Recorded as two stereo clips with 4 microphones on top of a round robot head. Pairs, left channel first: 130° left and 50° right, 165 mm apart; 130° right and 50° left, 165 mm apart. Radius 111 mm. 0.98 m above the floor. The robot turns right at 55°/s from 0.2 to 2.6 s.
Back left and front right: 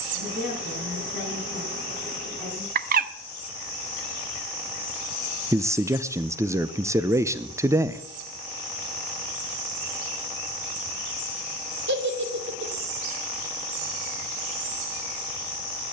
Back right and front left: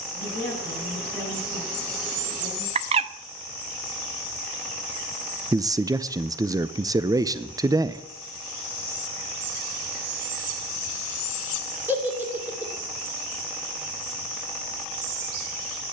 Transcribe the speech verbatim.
His suggestions deserve consideration today.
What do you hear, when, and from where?
0.1 s a woman speaking: 80° right, 7.5 m; by 2.6 s 50° left, 7.5 m
2.8 s a bird: 10° right, 0.5 m
5.5 s a man speaking: 5° left, 0.6 m
11.9 s a giggle: 30° right, 3 m